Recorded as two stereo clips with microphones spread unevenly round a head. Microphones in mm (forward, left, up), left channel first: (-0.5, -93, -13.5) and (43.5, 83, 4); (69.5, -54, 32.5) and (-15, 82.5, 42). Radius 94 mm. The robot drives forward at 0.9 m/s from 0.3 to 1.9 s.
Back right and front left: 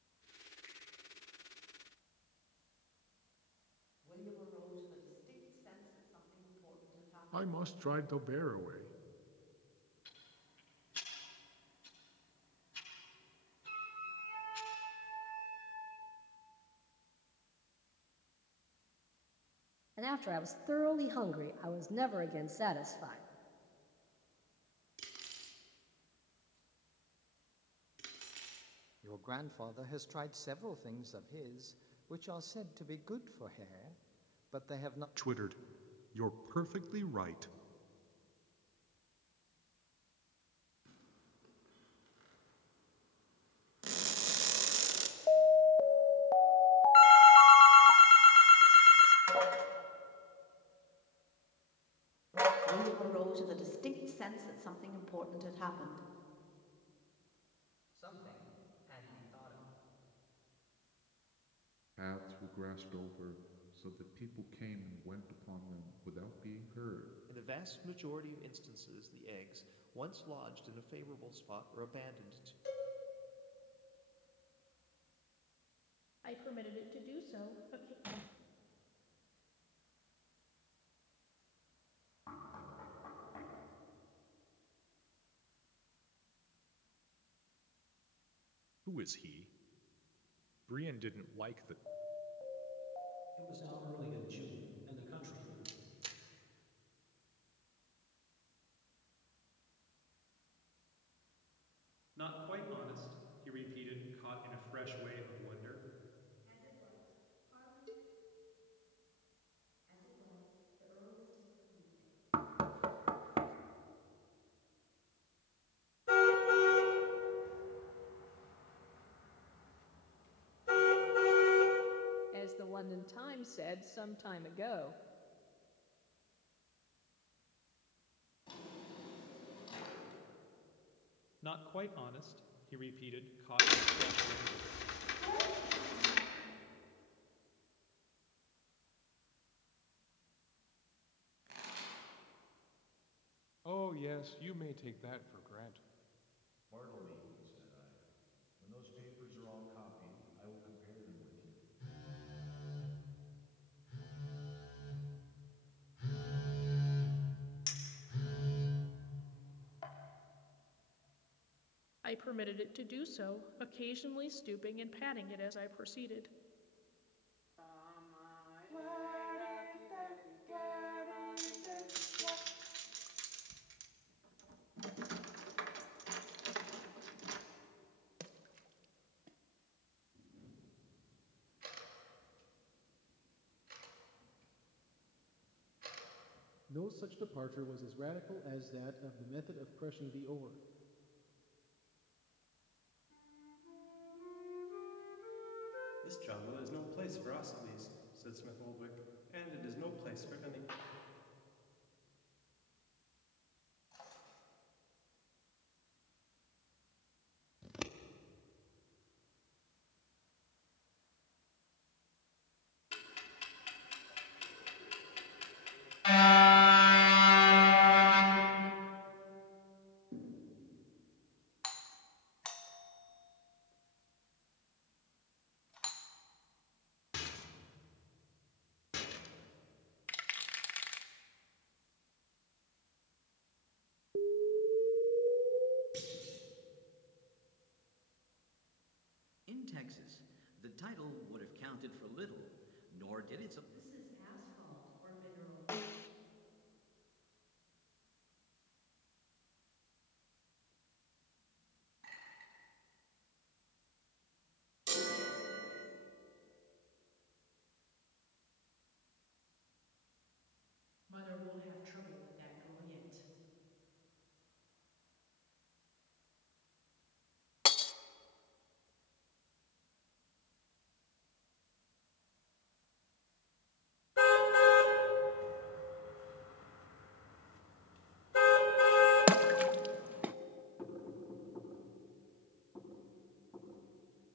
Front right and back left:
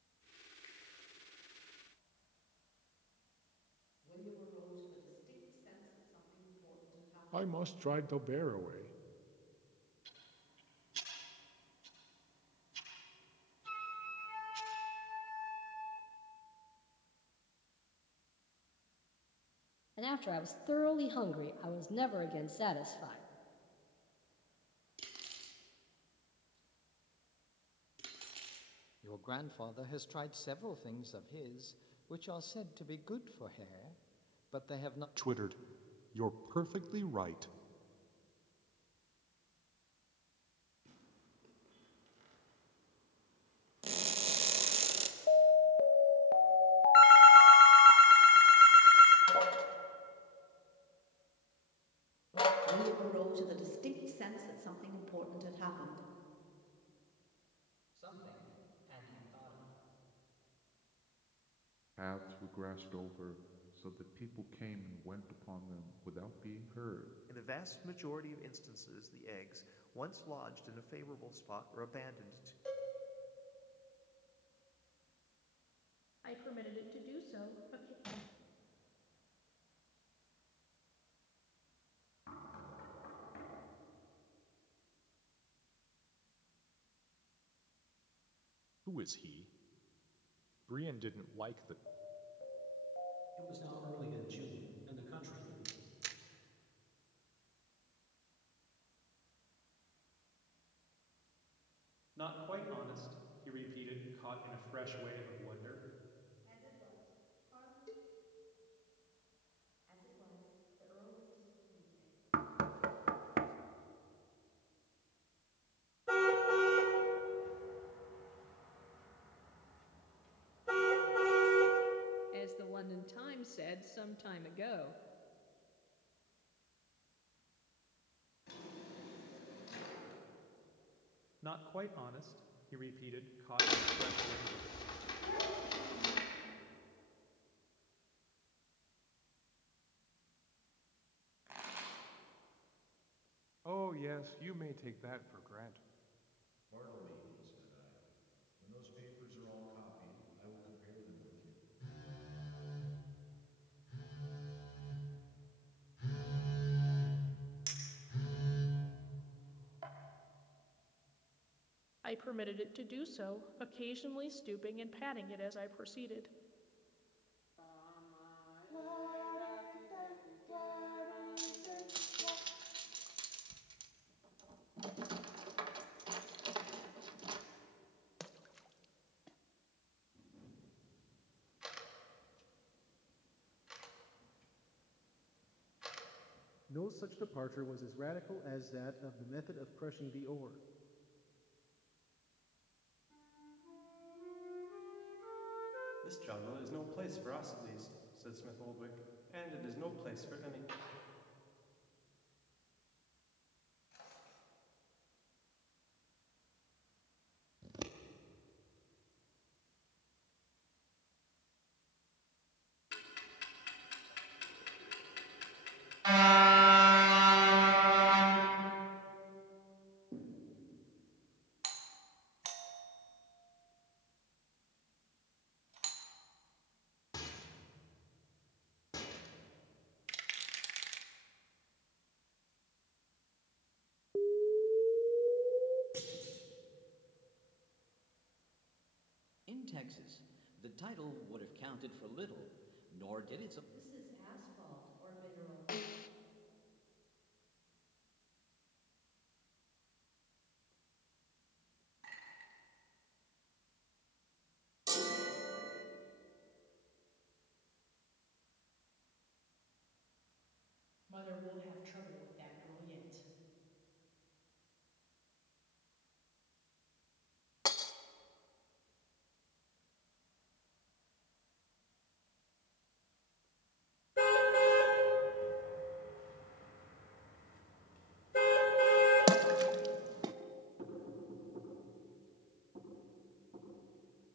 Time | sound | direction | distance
0.6 | a finger snap | straight ahead | 8.5 m
4.0 | a woman speaking | 25° right | 8 m
7.3 | a man speaking | 80° left | 0.8 m
10.1 | ticking | 175° left | 8 m
13.7 | a flute | 30° left | 5 m
20.0 | a man speaking | straight ahead | 0.8 m
25.0 | cutlery clinking | 65° left | 2.5 m
29.0 | a man speaking | 5° left | 0.7 m
35.2 | a man speaking | 60° left | 0.6 m
40.9 | tearing paper | 80° left | 3.5 m
43.8 | crushing | 70° left | 1.5 m
45.3 | an alarm | 35° right | 1.3 m
46.9 | a phone ringing | 45° right | 4 m
49.3 | dishes clattering | straight ahead | 1.5 m
52.7 | a woman speaking | 170° left | 3 m
58.0 | a man speaking | 175° left | 9 m
62.0 | a man speaking | 45° left | 1.0 m
67.3 | a man speaking | 15° left | 1.2 m
72.7 | a cowbell | 145° right | 5 m
76.2 | a woman speaking | 60° right | 1.5 m
78.0 | a gunshot | 25° left | 0.7 m
82.3 | knocking | 40° right | 8.5 m
88.9 | a man speaking | 65° left | 0.6 m
91.9 | an alarm | 35° right | 5 m
93.4 | a man speaking | 115° left | 7 m
95.7 | a camera shutter | 140° left | 0.9 m
102.2 | a man speaking | 55° left | 3.5 m
106.5 | a woman speaking | 60° left | 8.5 m
107.9 | a cowbell | 10° left | 3 m
109.9 | a woman speaking | 45° left | 7.5 m
112.3 | knocking | 120° left | 0.6 m
116.1 | a car horn | 150° right | 5 m
122.3 | a woman speaking | 30° right | 0.7 m
128.5 | a drawer | 40° right | 6 m
131.4 | a man speaking | 165° right | 1.1 m
133.6 | a crack | 125° right | 1.6 m
135.2 | a child speaking | 55° right | 5.5 m
141.5 | a pop | 45° left | 7 m
143.7 | a man speaking | 160° right | 0.7 m
146.7 | a man speaking | 155° left | 6.5 m
151.8 | a phone buzzing | 85° right | 6 m
157.7 | a clink | 175° right | 3 m
162.0 | a woman speaking | 145° right | 0.7 m
167.6 | singing | straight ahead | 1.4 m
171.4 | keys jangling | 60° left | 1.3 m
178.2 | a splash | 30° left | 1.0 m
180.2 | a camera shutter | 35° left | 3 m
186.7 | a man speaking | 10° left | 0.9 m
193.1 | a flute | 150° right | 5.5 m
196.0 | a man speaking | 150° right | 3.5 m
200.7 | a clap | 175° left | 6 m
203.9 | a drawer | 35° right | 5 m
207.6 | scissors | 145° left | 0.9 m
212.9 | ticking | 50° right | 3 m
216.0 | a car horn | 170° right | 4.5 m
220.1 | a thud | 55° left | 8.5 m
221.6 | a doorbell | 170° left | 1.4 m
227.1 | a rattle | 130° right | 1.7 m
230.1 | a rattle | 170° left | 1.0 m
234.2 | an explosion | 40° left | 0.8 m
235.9 | a clunk | 45° left | 4.5 m
239.5 | a man speaking | 65° left | 1.3 m
243.7 | a woman speaking | 65° left | 7.5 m
245.7 | a snare drum | 30° right | 0.9 m
252.0 | a clink | 110° left | 7.5 m
254.9 | a chime | 55° left | 3 m
261.1 | a woman speaking | 70° left | 7 m
267.6 | breaking glass | 105° right | 0.6 m
274.2 | a car horn | 105° right | 4 m
279.3 | a splash | 130° left | 0.7 m
280.8 | knocking | 175° left | 9 m